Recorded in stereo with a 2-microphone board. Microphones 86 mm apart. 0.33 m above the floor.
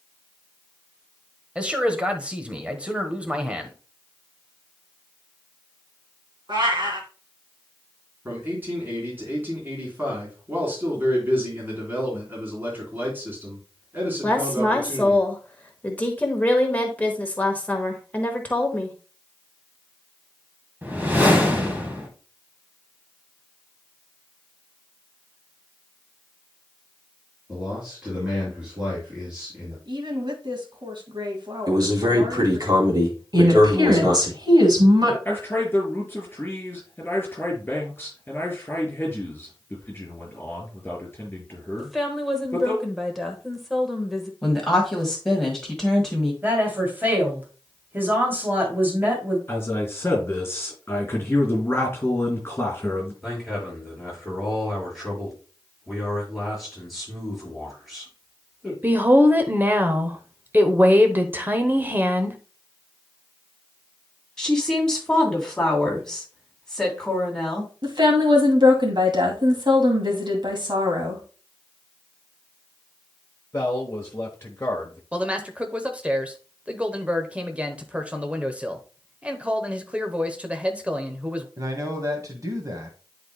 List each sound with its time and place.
1.6 s a man speaking: 15° right (ahead or behind), 1.1 m
6.5 s a cat meowing: 60° right (ahead or behind), 2 m
8.2 s a man speaking: 25° right (ahead or behind), 3.5 m
14.2 s a woman speaking: 15° left (ahead or behind), 1.3 m
20.8 s a whoosh: 20° right (ahead or behind), 1.5 m
27.5 s a man speaking: 10° right (ahead or behind), 5 m
29.9 s a woman speaking: 60° right (ahead or behind), 2 m
31.7 s a man speaking: 50° right (ahead or behind), 2.5 m
33.3 s a woman speaking: 50° right (ahead or behind), 3 m
35.2 s a man speaking: 25° left (ahead or behind), 4 m
41.8 s a woman speaking: centre (ahead or behind), 1.2 m
44.4 s a woman speaking: 5° left (ahead or behind), 1.8 m
46.4 s a woman speaking: 25° right (ahead or behind), 2.5 m
49.5 s a man speaking: 25° left (ahead or behind), 3.5 m
53.2 s a man speaking: centre (ahead or behind), 5.5 m
58.8 s a woman speaking: 20° right (ahead or behind), 0.9 m
64.4 s a woman speaking: 10° left (ahead or behind), 2.5 m
67.8 s a woman speaking: 60° right (ahead or behind), 2.5 m
73.5 s a man speaking: 30° left (ahead or behind), 1.1 m
75.1 s a man speaking: 15° right (ahead or behind), 0.9 m
81.6 s a man speaking: 40° right (ahead or behind), 1.9 m